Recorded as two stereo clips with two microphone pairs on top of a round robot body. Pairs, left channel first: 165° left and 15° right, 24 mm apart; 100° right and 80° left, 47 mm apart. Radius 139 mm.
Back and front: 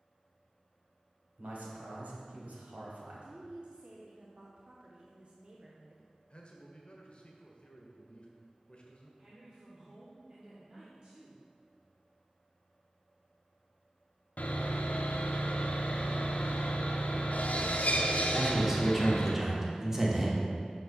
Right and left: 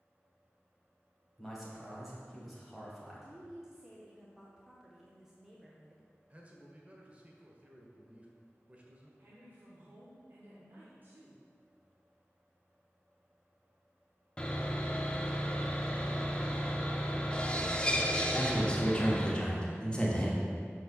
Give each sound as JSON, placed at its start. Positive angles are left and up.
{"t": 1.4, "sound": "a man speaking", "azimuth_deg": -15, "distance_m": 2.0}
{"t": 3.2, "sound": "a woman speaking", "azimuth_deg": -10, "distance_m": 1.1}
{"t": 6.3, "sound": "a man speaking", "azimuth_deg": 140, "distance_m": 1.5}
{"t": 9.2, "sound": "a woman speaking", "azimuth_deg": 35, "distance_m": 1.4}
{"t": 14.4, "sound": "sawing", "azimuth_deg": -175, "distance_m": 0.7}
{"t": 18.3, "sound": "a man speaking", "azimuth_deg": -75, "distance_m": 1.5}